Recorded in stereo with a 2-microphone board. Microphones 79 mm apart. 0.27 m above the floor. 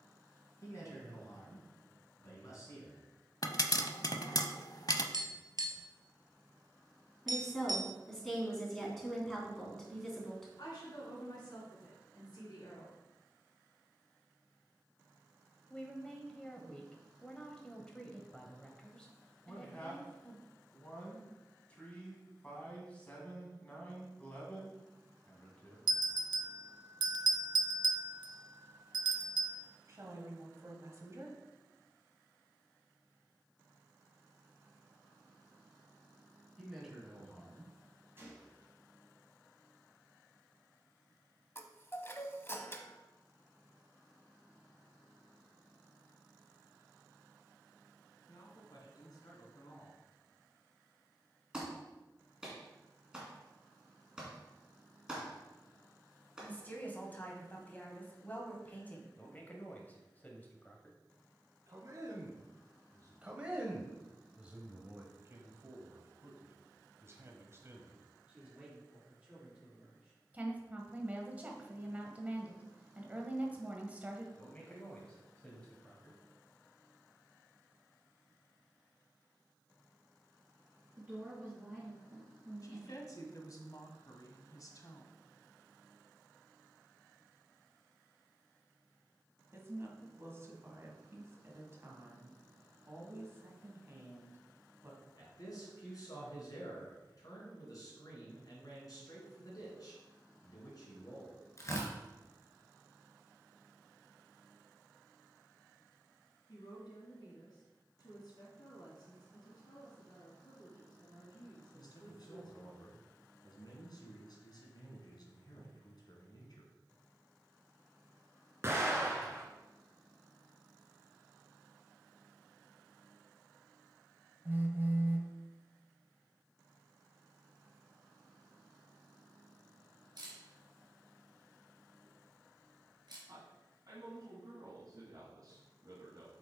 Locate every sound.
0.6 s a man speaking: 45° left (ahead or behind), 3 m
3.4 s a pop: 55° left (ahead or behind), 0.5 m
5.1 s tapping: 65° right (ahead or behind), 1.0 m
7.2 s a woman speaking: 5° left (ahead or behind), 2.5 m
10.6 s a woman speaking: 65° left (ahead or behind), 3 m
15.7 s a woman speaking: 10° left (ahead or behind), 0.9 m
19.4 s a man speaking: 15° left (ahead or behind), 2.5 m
25.9 s a bell: 85° right, 0.7 m
29.9 s a woman speaking: 40° right (ahead or behind), 1.7 m
36.6 s a man speaking: 5° right (ahead or behind), 2.5 m
38.2 s a gunshot: 30° right (ahead or behind), 2 m
41.5 s a chime: 30° left (ahead or behind), 0.7 m
48.3 s a man speaking: 55° left (ahead or behind), 2.5 m
51.5 s a clap: 10° right (ahead or behind), 2.5 m
56.4 s a woman speaking: 20° left (ahead or behind), 1.7 m
59.2 s a man speaking: 20° left (ahead or behind), 1.2 m
61.7 s a man speaking: 45° right (ahead or behind), 1.4 m
63.2 s a man speaking: 15° right (ahead or behind), 1.0 m
65.2 s a man speaking: 35° right (ahead or behind), 1.3 m
68.3 s a man speaking: 20° right (ahead or behind), 3.5 m
70.3 s a woman speaking: 20° right (ahead or behind), 1.3 m
74.4 s a man speaking: 15° left (ahead or behind), 1.3 m
81.0 s a woman speaking: 25° right (ahead or behind), 3 m
82.6 s a woman speaking: 50° left (ahead or behind), 1.3 m
89.5 s a woman speaking: 35° right (ahead or behind), 1.7 m
95.2 s a man speaking: 55° left (ahead or behind), 3.5 m
101.6 s tearing paper: 40° left (ahead or behind), 2 m
106.5 s a woman speaking: 60° left (ahead or behind), 3 m
111.7 s a man speaking: 60° left (ahead or behind), 2 m
118.6 s an explosion: 35° right (ahead or behind), 1.7 m
124.5 s a phone buzzing: 30° right (ahead or behind), 0.6 m
130.2 s a camera shutter: 65° right (ahead or behind), 3 m
133.3 s a man speaking: 55° right (ahead or behind), 2 m